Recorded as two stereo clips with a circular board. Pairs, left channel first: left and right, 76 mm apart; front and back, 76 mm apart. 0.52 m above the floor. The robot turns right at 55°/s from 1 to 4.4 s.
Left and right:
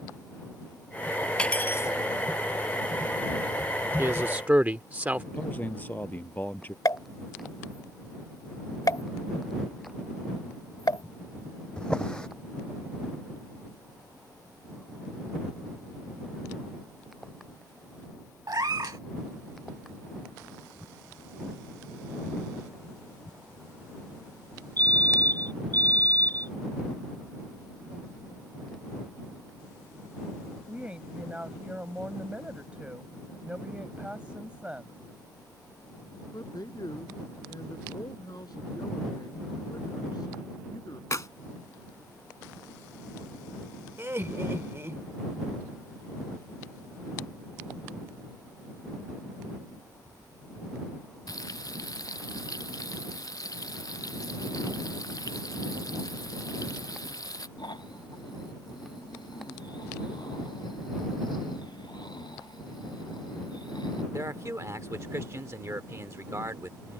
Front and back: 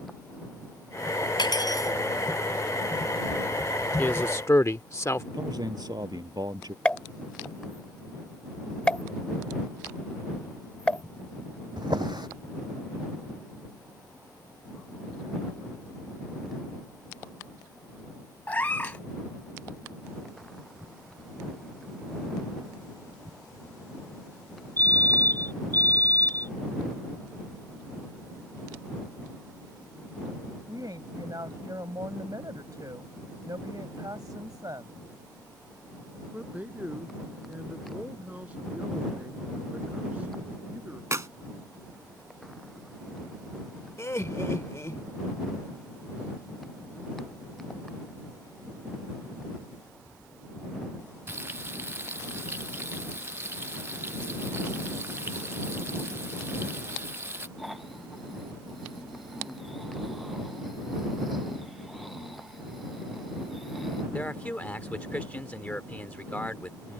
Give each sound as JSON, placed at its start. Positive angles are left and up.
{"t": 1.4, "sound": "cutlery clinking", "azimuth_deg": 15}
{"t": 4.0, "sound": "a man speaking", "azimuth_deg": -50}
{"t": 5.3, "sound": "a man speaking", "azimuth_deg": 155}
{"t": 6.8, "sound": "a pop", "azimuth_deg": 70}
{"t": 11.8, "sound": "a drawer", "azimuth_deg": 170}
{"t": 18.5, "sound": "a cat meowing", "azimuth_deg": -65}
{"t": 24.8, "sound": "a fire alarm", "azimuth_deg": 155}
{"t": 30.7, "sound": "a woman speaking", "azimuth_deg": -165}
{"t": 36.3, "sound": "a man speaking", "azimuth_deg": 115}
{"t": 41.1, "sound": "a clap", "azimuth_deg": 135}
{"t": 44.0, "sound": "laughter", "azimuth_deg": -45}
{"t": 51.3, "sound": "frying", "azimuth_deg": 125}
{"t": 57.6, "sound": "snoring", "azimuth_deg": 90}
{"t": 64.1, "sound": "a man speaking", "azimuth_deg": -65}